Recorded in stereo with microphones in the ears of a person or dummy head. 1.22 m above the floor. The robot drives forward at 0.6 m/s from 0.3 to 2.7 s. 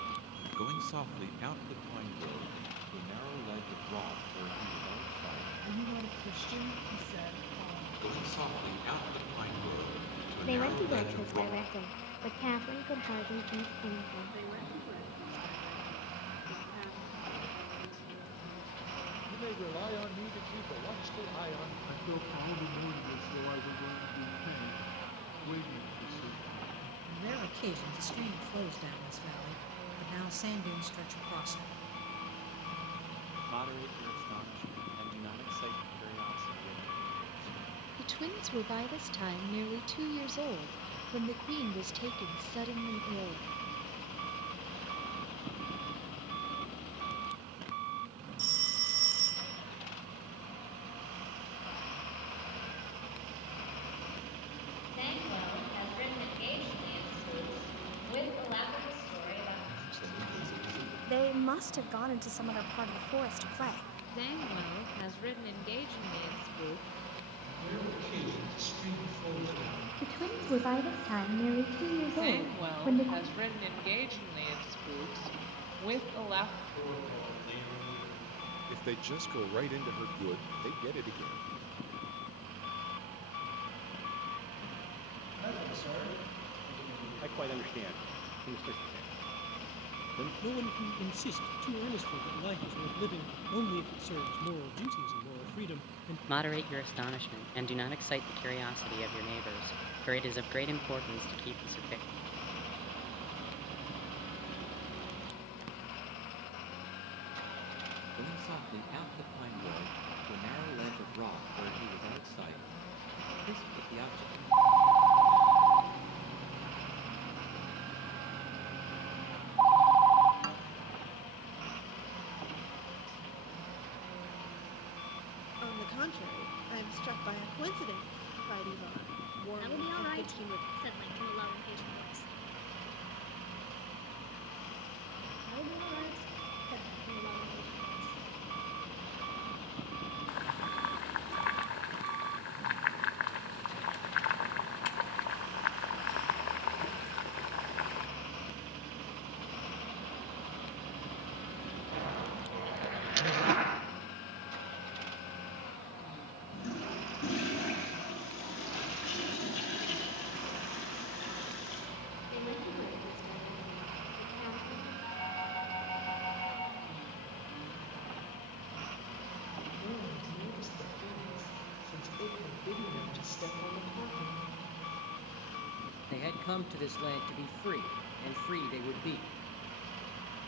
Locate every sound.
0.6 s a man speaking: 70° right (ahead or behind), 0.9 m; by 5.5 s 35° right (ahead or behind), 1.6 m
5.6 s a woman speaking: 75° right (ahead or behind), 1.7 m
8.0 s a man speaking: 75° left (ahead or behind), 5.5 m
10.4 s a woman speaking: 35° left (ahead or behind), 0.8 m
14.3 s a woman speaking: 70° right (ahead or behind), 4 m
19.3 s a man speaking: 15° left (ahead or behind), 1.6 m
21.9 s a man speaking: 70° left (ahead or behind), 1.4 m
27.1 s a man speaking: 65° right (ahead or behind), 1.3 m
33.5 s a man speaking: 40° right (ahead or behind), 1.3 m
38.0 s a woman speaking: 30° right (ahead or behind), 0.9 m
48.4 s a phone ringing: 60° right (ahead or behind), 0.9 m
55.0 s a woman speaking: 35° left (ahead or behind), 6.5 m
59.7 s a man speaking: 85° right, 5 m
61.1 s a woman speaking: 65° right (ahead or behind), 0.7 m
64.2 s a woman speaking: 45° left (ahead or behind), 0.7 m
67.4 s a man speaking: 50° right (ahead or behind), 7.5 m
70.0 s a woman speaking: centre (ahead or behind), 2 m
72.2 s a woman speaking: 25° right (ahead or behind), 1.9 m
76.6 s a man speaking: 85° left, 4 m
78.7 s a man speaking: 65° right (ahead or behind), 0.6 m
85.4 s a man speaking: 50° right (ahead or behind), 6.5 m
87.2 s a man speaking: 10° right (ahead or behind), 1.1 m
90.4 s a man speaking: 30° left (ahead or behind), 0.6 m
96.3 s a man speaking: centre (ahead or behind), 0.7 m
108.2 s a man speaking: 65° right (ahead or behind), 1.2 m
114.3 s a phone ringing: 20° right (ahead or behind), 0.8 m
120.4 s a man speaking: 20° right (ahead or behind), 0.7 m
125.6 s a woman speaking: 20° left (ahead or behind), 0.9 m
129.6 s a woman speaking: 55° left (ahead or behind), 0.5 m
135.5 s a woman speaking: 55° right (ahead or behind), 2.5 m
140.3 s boiling: 45° left (ahead or behind), 1.2 m
151.9 s a zipper: 70° right (ahead or behind), 9 m
156.5 s a toilet flushing: 60° left (ahead or behind), 9 m
162.3 s a woman speaking: 75° left (ahead or behind), 4.5 m
165.0 s a doorbell: 20° left (ahead or behind), 7.5 m
169.8 s a woman speaking: 40° left (ahead or behind), 4 m
176.1 s a man speaking: 45° left (ahead or behind), 1.0 m